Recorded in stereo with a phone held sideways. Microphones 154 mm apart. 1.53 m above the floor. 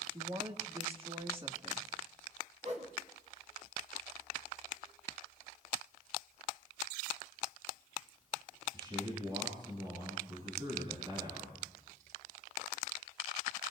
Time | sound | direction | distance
0.1 | a woman speaking | 35° right (ahead or behind) | 1.8 m
2.6 | a whoosh | 50° right (ahead or behind) | 2.5 m
8.7 | a man speaking | 30° right (ahead or behind) | 8 m